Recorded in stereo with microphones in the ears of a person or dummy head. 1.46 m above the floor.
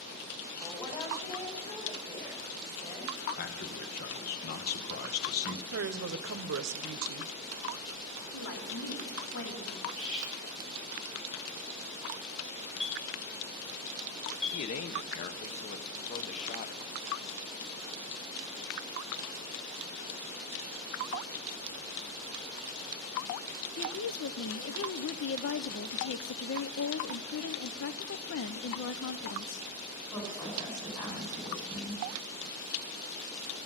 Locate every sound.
0.6 s a woman speaking: 25° left (ahead or behind), 3 m
3.4 s a man speaking: 55° left (ahead or behind), 1.1 m
5.7 s a woman speaking: 80° right, 0.7 m
8.3 s a woman speaking: 80° left, 3 m
9.9 s cutlery clinking: 5° right (ahead or behind), 1.6 m
12.8 s a clink: 5° left (ahead or behind), 1.5 m
14.5 s a man speaking: 45° left (ahead or behind), 0.6 m
23.8 s a woman speaking: 75° left (ahead or behind), 0.6 m
30.1 s a woman speaking: 20° left (ahead or behind), 5.5 m